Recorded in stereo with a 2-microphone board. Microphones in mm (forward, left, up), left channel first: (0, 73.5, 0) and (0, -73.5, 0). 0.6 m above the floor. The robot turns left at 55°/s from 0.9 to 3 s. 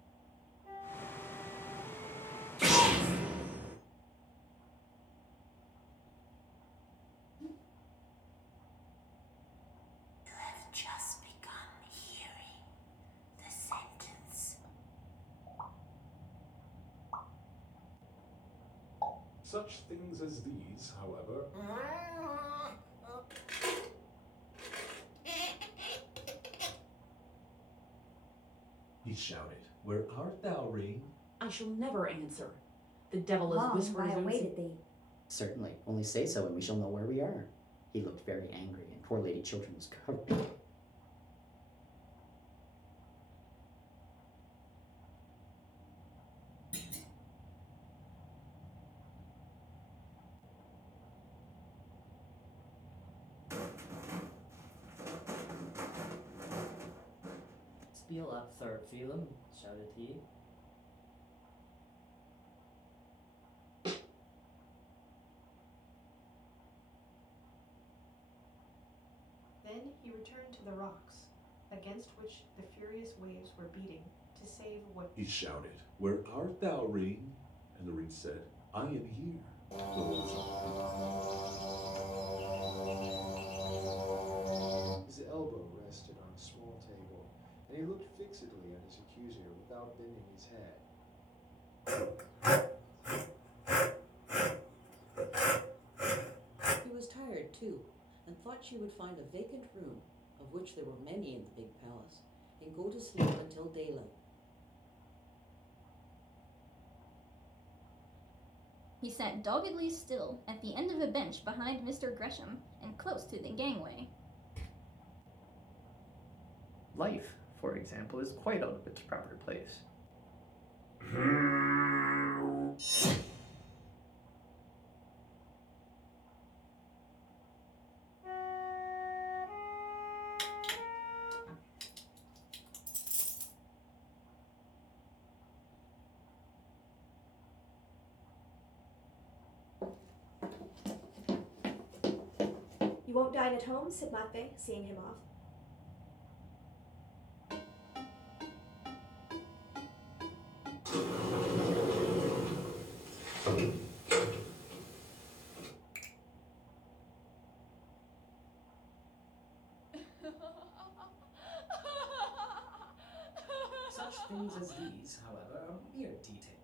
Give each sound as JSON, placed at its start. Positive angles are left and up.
{"t": 0.6, "sound": "a flute", "azimuth_deg": 105, "distance_m": 2.5}
{"t": 2.6, "sound": "an explosion", "side_deg": 0, "distance_m": 1.0}
{"t": 7.4, "sound": "a whoosh", "side_deg": 30, "distance_m": 1.5}
{"t": 10.3, "sound": "whispering", "side_deg": 15, "distance_m": 0.7}
{"t": 13.7, "sound": "a pop", "side_deg": 25, "distance_m": 1.2}
{"t": 19.4, "sound": "a man speaking", "side_deg": 15, "distance_m": 1.6}
{"t": 21.5, "sound": "crying", "side_deg": -10, "distance_m": 0.7}
{"t": 23.3, "sound": "cutlery clinking", "side_deg": 5, "distance_m": 1.3}
{"t": 25.1, "sound": "a squeak", "side_deg": 60, "distance_m": 0.8}
{"t": 29.0, "sound": "a man speaking", "side_deg": 15, "distance_m": 2.0}
{"t": 31.4, "sound": "a woman speaking", "side_deg": -5, "distance_m": 1.6}
{"t": 33.5, "sound": "a woman speaking", "side_deg": -10, "distance_m": 0.8}
{"t": 35.3, "sound": "a man speaking", "side_deg": 25, "distance_m": 0.9}
{"t": 40.3, "sound": "a thud", "side_deg": 30, "distance_m": 1.3}
{"t": 46.7, "sound": "a clunk", "side_deg": -10, "distance_m": 2.0}
{"t": 53.5, "sound": "a rattle", "side_deg": -20, "distance_m": 0.6}
{"t": 57.9, "sound": "a man speaking", "side_deg": 25, "distance_m": 1.5}
{"t": 63.9, "sound": "a snare drum", "side_deg": -30, "distance_m": 1.7}
{"t": 69.6, "sound": "a woman speaking", "side_deg": 30, "distance_m": 1.6}
{"t": 75.2, "sound": "a man speaking", "side_deg": -15, "distance_m": 1.1}
{"t": 79.7, "sound": "a bird", "side_deg": 45, "distance_m": 0.9}
{"t": 85.1, "sound": "a man speaking", "side_deg": -25, "distance_m": 1.8}
{"t": 91.9, "sound": "sawing", "side_deg": -5, "distance_m": 3.0}
{"t": 96.8, "sound": "a woman speaking", "side_deg": -40, "distance_m": 0.9}
{"t": 103.2, "sound": "a thud", "side_deg": 50, "distance_m": 1.0}
{"t": 109.0, "sound": "a woman speaking", "side_deg": -30, "distance_m": 0.6}
{"t": 114.6, "sound": "a door slam", "side_deg": 15, "distance_m": 1.4}
{"t": 116.9, "sound": "a man speaking", "side_deg": 15, "distance_m": 0.6}
{"t": 121.0, "sound": "singing", "side_deg": 20, "distance_m": 1.6}
{"t": 122.8, "sound": "a thud", "side_deg": 25, "distance_m": 2.5}
{"t": 128.2, "sound": "a flute", "side_deg": -20, "distance_m": 1.7}
{"t": 130.4, "sound": "crushing", "side_deg": 5, "distance_m": 1.9}
{"t": 132.9, "sound": "a dropped coin", "side_deg": -35, "distance_m": 1.0}
{"t": 139.8, "sound": "running footsteps", "side_deg": -35, "distance_m": 0.9}
{"t": 143.1, "sound": "a woman speaking", "side_deg": 45, "distance_m": 0.9}
{"t": 147.5, "sound": "a ringtone", "side_deg": -5, "distance_m": 2.5}
{"t": 150.8, "sound": "a sliding door", "side_deg": -15, "distance_m": 1.4}
{"t": 155.9, "sound": "a finger snap", "side_deg": 25, "distance_m": 1.1}
{"t": 159.9, "sound": "laughter", "side_deg": -10, "distance_m": 0.6}
{"t": 163.9, "sound": "a man speaking", "side_deg": 20, "distance_m": 2.0}